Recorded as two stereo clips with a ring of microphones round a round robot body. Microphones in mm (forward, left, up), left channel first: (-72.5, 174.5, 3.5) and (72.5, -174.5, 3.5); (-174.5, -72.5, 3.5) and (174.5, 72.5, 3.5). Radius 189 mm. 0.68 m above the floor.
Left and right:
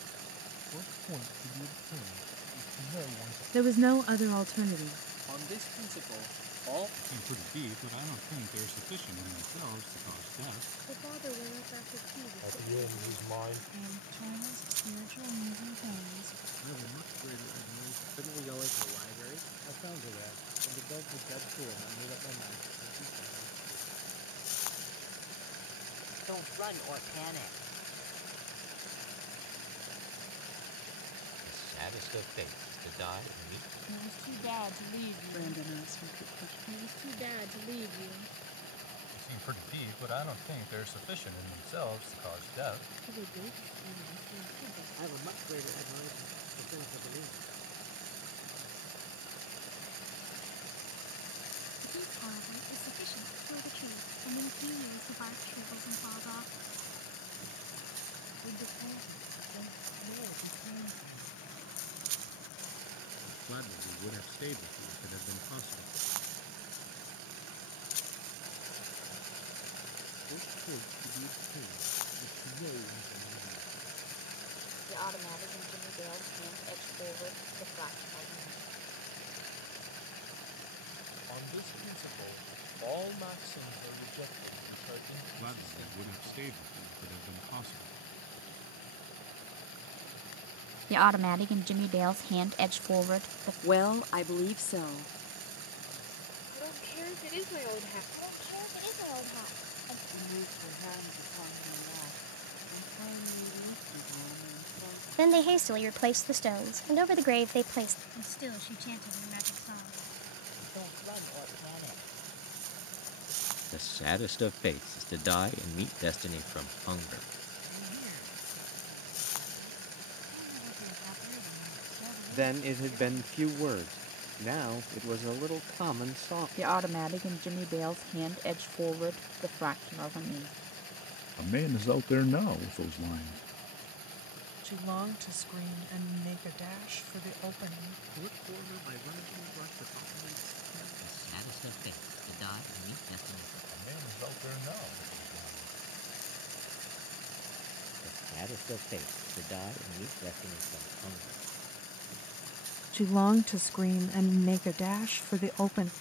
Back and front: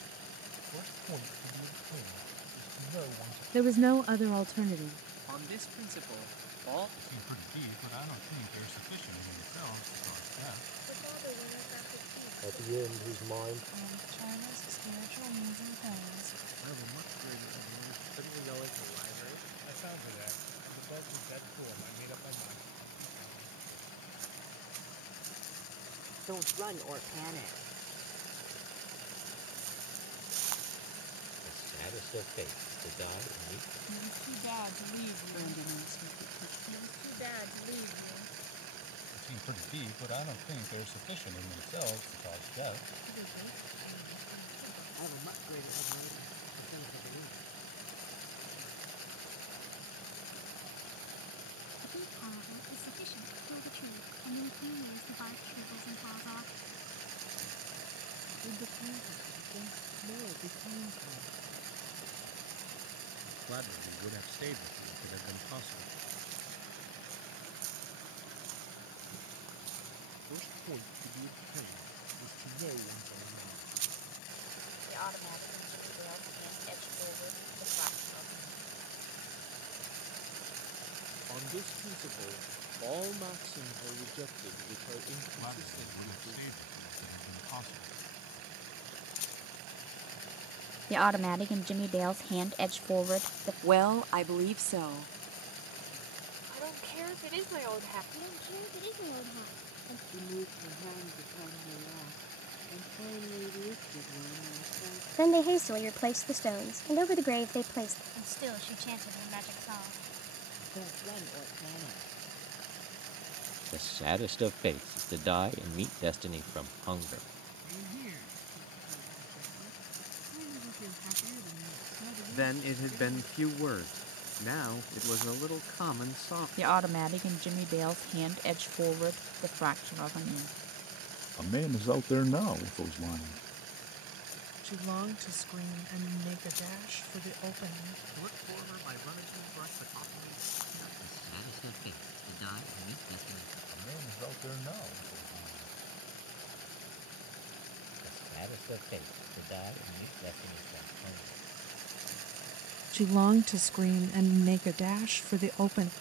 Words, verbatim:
There was no other alternative. On this principle, all... It could be, but I don't think they're sufficient in themselves to cause death. The father went after peace. At the end, his mind... And China's spiritual needs and things. I have a much greater admiration. Didn't we go into the library? I found her there. I was glad to get to her. I made up my mind. Don't run or panic. The saddest of fates is to die and meet. It was too bad to leave you. Brandon asked me to touch me. It was too bad to leave you. They seem pretty deep, but I don't think they're sufficient in themselves to cause death. I have a much greater admiration for Seneca belief. The heat, however, is sufficient to kill the tree, and in a few years the bark shrivels and falls off. In the cancer, then Lord retains me. Gladly we would have stayed with you if it had been possible. First point to be obtained is to know one's own mind. The automatic engine begins being etched over the flat button. On this principle, all maxims are rejected which are inconsistent. Gladly we would have stayed with you if it had been possible. The automatic in Jimmy Dale's hand edged forward. The well, I believe so. I don't care if it is my old hat. I don't care if it is my old hat. We moved from home to find my life, and finally lifted one and told. Then they hastily replaced the stones, and over the grave they placed. And still she chanted her magic song. Don't run or panic. The saddest of fates is to die and meet destiny from hunger. Then it had been few words. Now it was a little common song. The automatic in Jimmy Dale's hand edged forward the fraction of an inch. A man is out there now with those lines. She longed to scream and make a dash for the opening. Look for her by running to brush the property. The saddest of fates to die and meet destiny. A man is out there now with those lines. The saddest of fates to die and meet destiny from hunger. She longed to scream and make a dash for the open.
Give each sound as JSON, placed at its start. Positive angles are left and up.
{"t": 0.7, "sound": "a man speaking", "azimuth_deg": 15}
{"t": 3.5, "sound": "a woman speaking", "azimuth_deg": -30}
{"t": 5.3, "sound": "a man speaking", "azimuth_deg": 0}
{"t": 7.0, "sound": "a man speaking", "azimuth_deg": -140}
{"t": 10.9, "sound": "a woman speaking", "azimuth_deg": -170}
{"t": 12.4, "sound": "a man speaking", "azimuth_deg": 100}
{"t": 13.7, "sound": "a woman speaking", "azimuth_deg": 0}
{"t": 16.6, "sound": "a man speaking", "azimuth_deg": 55}
{"t": 18.2, "sound": "a man speaking", "azimuth_deg": 25}
{"t": 19.6, "sound": "a man speaking", "azimuth_deg": -170}
{"t": 26.3, "sound": "a woman speaking", "azimuth_deg": 105}
{"t": 31.4, "sound": "a man speaking", "azimuth_deg": -90}
{"t": 33.9, "sound": "a woman speaking", "azimuth_deg": 155}
{"t": 35.3, "sound": "a woman speaking", "azimuth_deg": 165}
{"t": 36.7, "sound": "a woman speaking", "azimuth_deg": -140}
{"t": 39.2, "sound": "a man speaking", "azimuth_deg": 130}
{"t": 43.1, "sound": "a woman speaking", "azimuth_deg": -140}
{"t": 45.0, "sound": "a man speaking", "azimuth_deg": -115}
{"t": 51.8, "sound": "a woman speaking", "azimuth_deg": 155}
{"t": 58.4, "sound": "a woman speaking", "azimuth_deg": 90}
{"t": 63.5, "sound": "a man speaking", "azimuth_deg": 55}
{"t": 70.3, "sound": "a man speaking", "azimuth_deg": 60}
{"t": 74.9, "sound": "a woman speaking", "azimuth_deg": -170}
{"t": 81.3, "sound": "a man speaking", "azimuth_deg": 100}
{"t": 85.4, "sound": "a man speaking", "azimuth_deg": -130}
{"t": 90.9, "sound": "a woman speaking", "azimuth_deg": -65}
{"t": 93.6, "sound": "a woman speaking", "azimuth_deg": 60}
{"t": 96.5, "sound": "a woman speaking", "azimuth_deg": 45}
{"t": 98.1, "sound": "a woman speaking", "azimuth_deg": 140}
{"t": 100.1, "sound": "a woman speaking", "azimuth_deg": 130}
{"t": 105.2, "sound": "a woman speaking", "azimuth_deg": -75}
{"t": 108.2, "sound": "a woman speaking", "azimuth_deg": 45}
{"t": 110.7, "sound": "a woman speaking", "azimuth_deg": 130}
{"t": 113.7, "sound": "a man speaking", "azimuth_deg": 85}
{"t": 117.6, "sound": "a woman speaking", "azimuth_deg": -45}
{"t": 122.3, "sound": "a man speaking", "azimuth_deg": -130}
{"t": 126.6, "sound": "a woman speaking", "azimuth_deg": 15}
{"t": 131.4, "sound": "a man speaking", "azimuth_deg": 140}
{"t": 134.6, "sound": "a woman speaking", "azimuth_deg": -30}
{"t": 138.2, "sound": "a man speaking", "azimuth_deg": 0}
{"t": 141.0, "sound": "a man speaking", "azimuth_deg": 150}
{"t": 143.7, "sound": "a man speaking", "azimuth_deg": 120}
{"t": 148.0, "sound": "a man speaking", "azimuth_deg": -165}
{"t": 152.9, "sound": "a woman speaking", "azimuth_deg": 35}